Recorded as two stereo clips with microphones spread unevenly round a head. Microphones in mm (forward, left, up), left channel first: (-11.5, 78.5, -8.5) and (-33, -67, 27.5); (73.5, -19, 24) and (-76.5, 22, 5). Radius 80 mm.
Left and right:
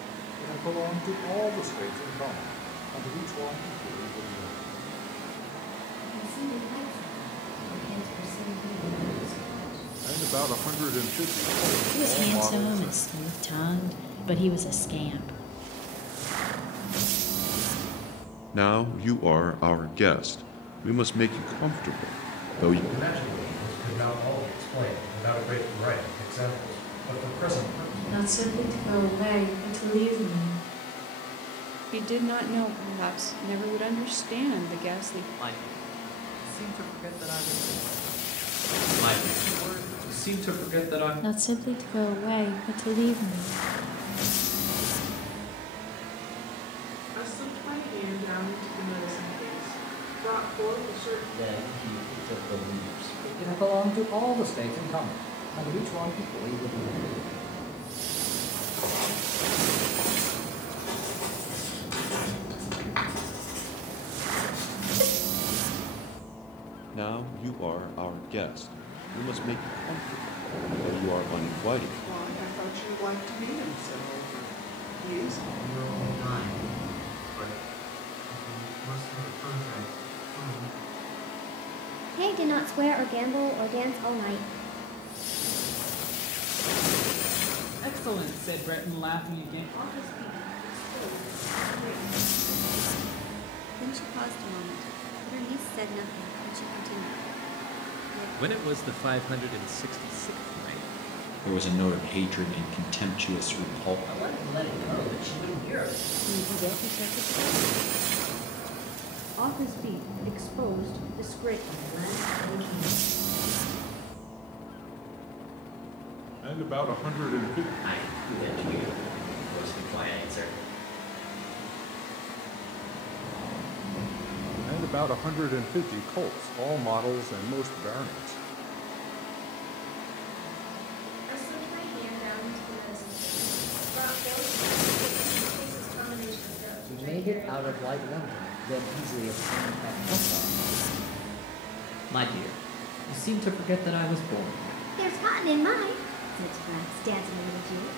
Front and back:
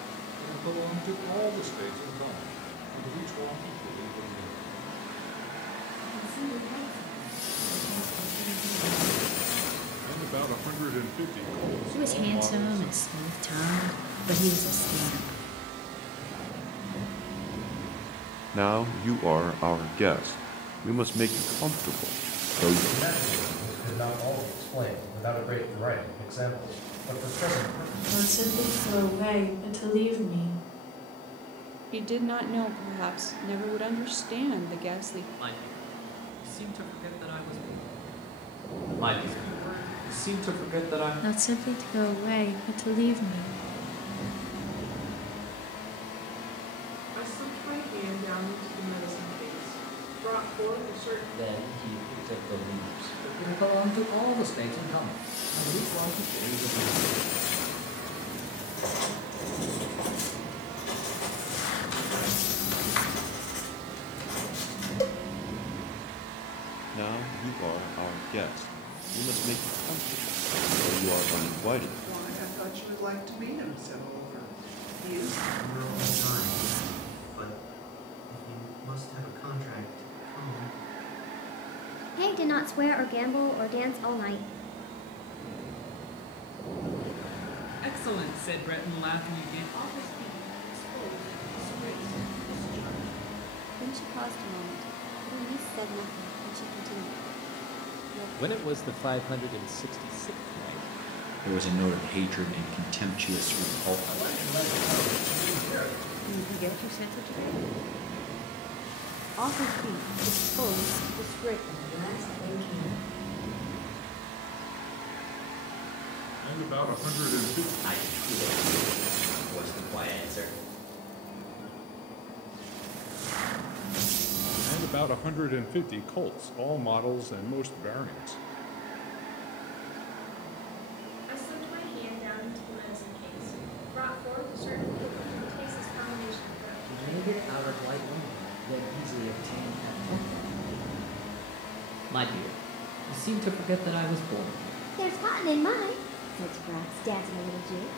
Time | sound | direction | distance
0.4 | a man speaking | 155° left | 1.9 m
6.0 | a woman speaking | 55° left | 5.5 m
10.0 | a man speaking | 170° right | 0.7 m
11.9 | a woman speaking | 130° left | 0.9 m
18.5 | a man speaking | 85° left | 0.5 m
22.9 | a man speaking | 50° left | 6 m
28.1 | a woman speaking | 35° left | 5 m
31.9 | a woman speaking | 140° right | 0.9 m
35.4 | a man speaking | 160° left | 1.9 m
39.0 | a man speaking | 90° left | 3 m
41.2 | a woman speaking | 20° left | 0.6 m
47.1 | a woman speaking | 155° right | 4 m
51.4 | a man speaking | 140° right | 3 m
53.4 | a man speaking | 5° left | 2.5 m
58.8 | writing | 5° left | 4.5 m
65.0 | a cowbell | 85° right | 0.8 m
66.9 | a man speaking | 35° left | 0.7 m
72.1 | a woman speaking | 155° left | 4 m
75.6 | a man speaking | straight ahead | 5 m
82.2 | a woman speaking | 45° right | 1.0 m
87.8 | a man speaking | 10° left | 1.6 m
89.7 | a woman speaking | 35° left | 3 m
93.8 | a woman speaking | 130° right | 0.9 m
98.4 | a man speaking | 80° right | 0.7 m
101.5 | a man speaking | 125° left | 1.1 m
104.1 | a man speaking | 50° left | 6 m
106.2 | a woman speaking | 10° left | 0.9 m
109.4 | a woman speaking | 110° right | 0.8 m
111.7 | a woman speaking | 55° left | 5 m
116.4 | a man speaking | 5° right | 1.9 m
117.8 | a man speaking | 65° left | 3.5 m
124.7 | a man speaking | 40° right | 0.6 m
131.3 | a woman speaking | 145° right | 4.5 m
136.9 | a man speaking | 175° left | 1.2 m
142.1 | a man speaking | 120° left | 1.1 m
145.0 | a woman speaking | 85° right | 0.9 m